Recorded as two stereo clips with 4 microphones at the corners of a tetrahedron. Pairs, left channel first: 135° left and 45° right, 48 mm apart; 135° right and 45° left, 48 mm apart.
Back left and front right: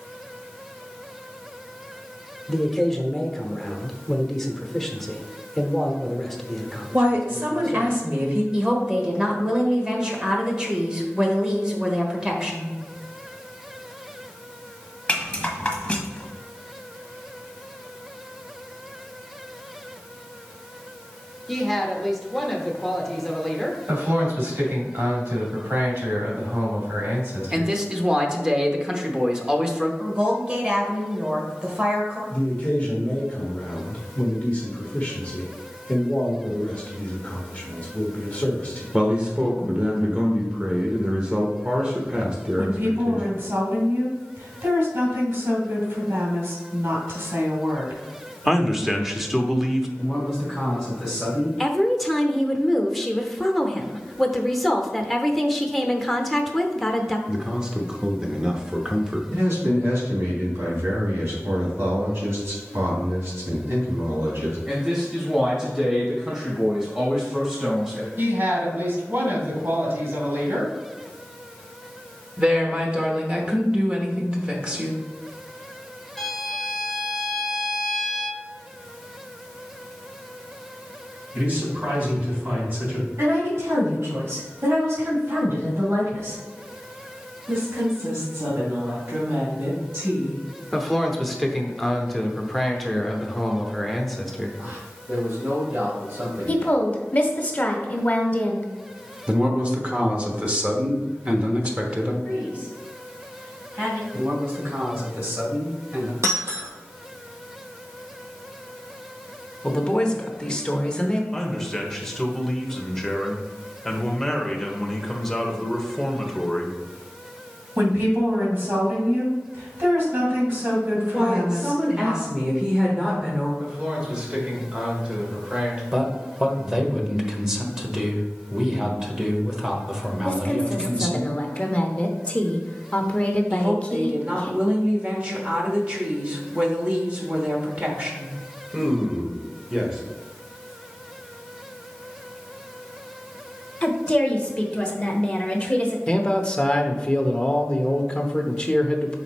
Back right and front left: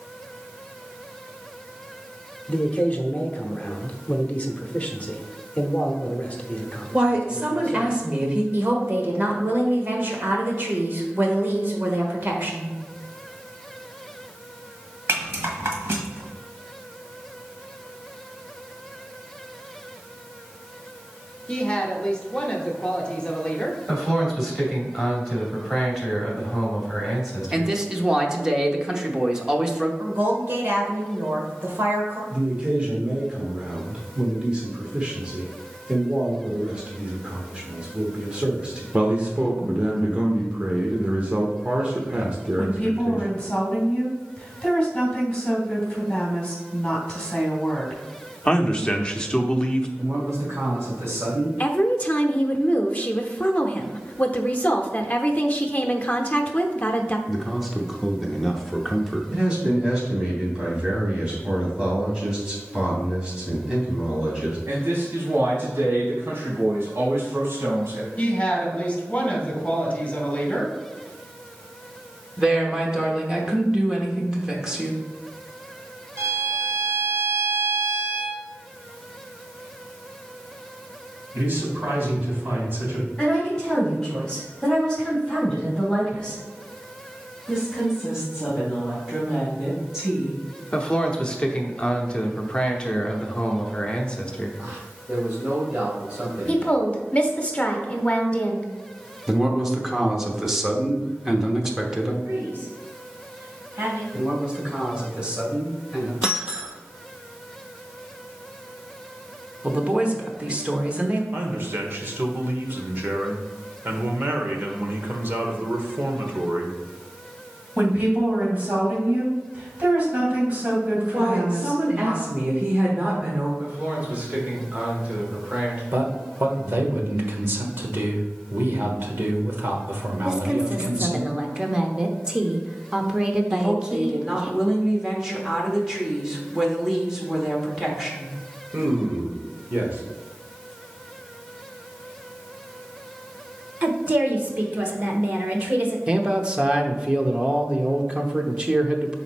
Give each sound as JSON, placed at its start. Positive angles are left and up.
{"t": 2.5, "sound": "a man speaking", "azimuth_deg": -145, "distance_m": 0.9}
{"t": 6.9, "sound": "a woman speaking", "azimuth_deg": -15, "distance_m": 1.4}
{"t": 8.5, "sound": "a woman speaking", "azimuth_deg": 20, "distance_m": 1.5}
{"t": 15.1, "sound": "a rattle", "azimuth_deg": 70, "distance_m": 1.3}
{"t": 21.5, "sound": "a woman speaking", "azimuth_deg": -140, "distance_m": 1.1}
{"t": 23.9, "sound": "a man speaking", "azimuth_deg": -45, "distance_m": 2.5}
{"t": 27.5, "sound": "a man speaking", "azimuth_deg": -10, "distance_m": 0.8}
{"t": 30.0, "sound": "a woman speaking", "azimuth_deg": 15, "distance_m": 1.6}
{"t": 32.3, "sound": "a man speaking", "azimuth_deg": 95, "distance_m": 1.4}
{"t": 38.9, "sound": "a man speaking", "azimuth_deg": 5, "distance_m": 0.9}
{"t": 42.6, "sound": "a woman speaking", "azimuth_deg": -65, "distance_m": 2.5}
{"t": 48.5, "sound": "a man speaking", "azimuth_deg": -115, "distance_m": 0.7}
{"t": 50.0, "sound": "a man speaking", "azimuth_deg": 35, "distance_m": 2.0}
{"t": 51.6, "sound": "a woman speaking", "azimuth_deg": -135, "distance_m": 0.8}
{"t": 57.3, "sound": "a man speaking", "azimuth_deg": -50, "distance_m": 0.7}
{"t": 59.3, "sound": "a man speaking", "azimuth_deg": -30, "distance_m": 3.0}
{"t": 64.7, "sound": "a man speaking", "azimuth_deg": 30, "distance_m": 2.5}
{"t": 68.2, "sound": "a woman speaking", "azimuth_deg": -70, "distance_m": 2.5}
{"t": 72.4, "sound": "a woman speaking", "azimuth_deg": -20, "distance_m": 1.2}
{"t": 76.2, "sound": "a violin", "azimuth_deg": 55, "distance_m": 0.9}
{"t": 81.3, "sound": "a man speaking", "azimuth_deg": 0, "distance_m": 3.0}
{"t": 83.2, "sound": "a woman speaking", "azimuth_deg": -60, "distance_m": 3.0}
{"t": 87.5, "sound": "a woman speaking", "azimuth_deg": -35, "distance_m": 2.5}
{"t": 90.7, "sound": "a man speaking", "azimuth_deg": -140, "distance_m": 0.9}
{"t": 94.6, "sound": "a man speaking", "azimuth_deg": -20, "distance_m": 2.0}
{"t": 96.5, "sound": "a woman speaking", "azimuth_deg": 175, "distance_m": 1.1}
{"t": 99.3, "sound": "a man speaking", "azimuth_deg": -30, "distance_m": 1.0}
{"t": 102.2, "sound": "a woman speaking", "azimuth_deg": 10, "distance_m": 3.0}
{"t": 104.1, "sound": "a man speaking", "azimuth_deg": -20, "distance_m": 2.0}
{"t": 106.2, "sound": "breaking glass", "azimuth_deg": -25, "distance_m": 2.0}
{"t": 109.6, "sound": "a woman speaking", "azimuth_deg": 75, "distance_m": 1.0}
{"t": 111.3, "sound": "a man speaking", "azimuth_deg": 55, "distance_m": 1.1}
{"t": 117.8, "sound": "a woman speaking", "azimuth_deg": -10, "distance_m": 2.5}
{"t": 121.1, "sound": "a woman speaking", "azimuth_deg": 15, "distance_m": 1.1}
{"t": 123.6, "sound": "a man speaking", "azimuth_deg": 5, "distance_m": 1.7}
{"t": 125.9, "sound": "a man speaking", "azimuth_deg": 30, "distance_m": 1.2}
{"t": 130.2, "sound": "a woman speaking", "azimuth_deg": 105, "distance_m": 0.9}
{"t": 133.5, "sound": "a woman speaking", "azimuth_deg": -30, "distance_m": 1.5}
{"t": 138.7, "sound": "a man speaking", "azimuth_deg": 25, "distance_m": 1.5}
{"t": 143.8, "sound": "a woman speaking", "azimuth_deg": 80, "distance_m": 1.2}
{"t": 146.1, "sound": "a man speaking", "azimuth_deg": 85, "distance_m": 0.8}